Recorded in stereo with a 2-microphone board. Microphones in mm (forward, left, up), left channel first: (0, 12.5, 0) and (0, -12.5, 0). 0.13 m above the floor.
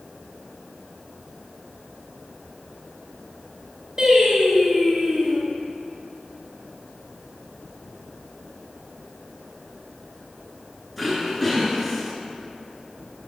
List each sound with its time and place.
4.0 s singing: 30° right (ahead or behind), 2 m
11.0 s throat clearing: 5° left (ahead or behind), 1.2 m